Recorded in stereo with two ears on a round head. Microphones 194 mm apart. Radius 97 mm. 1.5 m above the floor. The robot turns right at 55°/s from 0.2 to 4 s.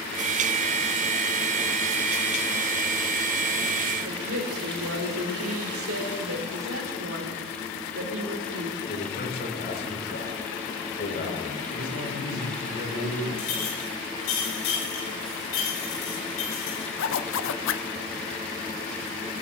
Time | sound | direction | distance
4.0 | a woman speaking | 70° right (ahead or behind) | 4.5 m
8.8 | a man speaking | 45° left (ahead or behind) | 5.5 m
11.7 | a man speaking | 70° left (ahead or behind) | 8 m
13.4 | a clink | 70° left (ahead or behind) | 9.5 m
17.0 | a zipper | 65° left (ahead or behind) | 1.0 m